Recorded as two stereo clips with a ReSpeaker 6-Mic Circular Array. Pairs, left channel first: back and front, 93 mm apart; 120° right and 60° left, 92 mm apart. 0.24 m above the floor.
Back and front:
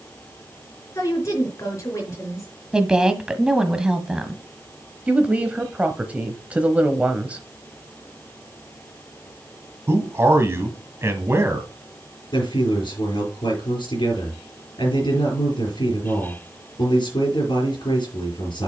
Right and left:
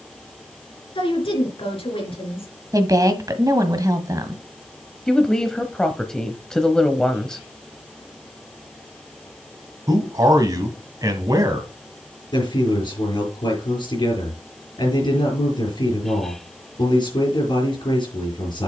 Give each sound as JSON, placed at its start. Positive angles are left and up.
{"t": 0.9, "sound": "a woman speaking", "azimuth_deg": -125, "distance_m": 4.0}
{"t": 2.7, "sound": "a woman speaking", "azimuth_deg": 75, "distance_m": 1.2}
{"t": 5.1, "sound": "a woman speaking", "azimuth_deg": -45, "distance_m": 1.0}
{"t": 9.9, "sound": "a man speaking", "azimuth_deg": 45, "distance_m": 1.7}
{"t": 12.3, "sound": "a man speaking", "azimuth_deg": -155, "distance_m": 4.5}